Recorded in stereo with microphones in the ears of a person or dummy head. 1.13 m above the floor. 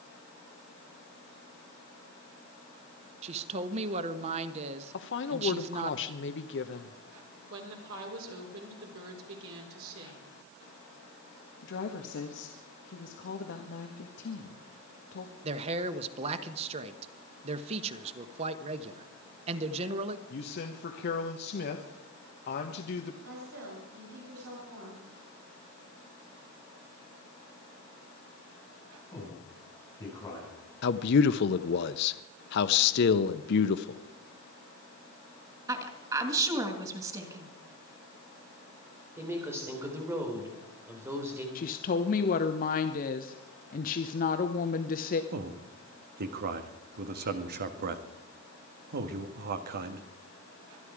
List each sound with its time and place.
3.2 s a woman speaking: 35° right (ahead or behind), 1.1 m
4.9 s a woman speaking: 60° left (ahead or behind), 1.1 m
7.5 s a woman speaking: 75° right (ahead or behind), 4 m
11.6 s a woman speaking: 65° left (ahead or behind), 1.4 m
15.4 s a man speaking: 30° right (ahead or behind), 1.1 m
20.3 s a man speaking: 55° left (ahead or behind), 1.2 m
23.2 s a woman speaking: 75° right (ahead or behind), 6 m
29.1 s a man speaking: 20° left (ahead or behind), 6 m
30.8 s a man speaking: 60° left (ahead or behind), 0.9 m
35.7 s a woman speaking: 20° right (ahead or behind), 2 m
39.2 s a woman speaking: 5° right (ahead or behind), 3.5 m
41.5 s a woman speaking: 45° left (ahead or behind), 0.8 m
45.3 s a man speaking: 55° right (ahead or behind), 1.5 m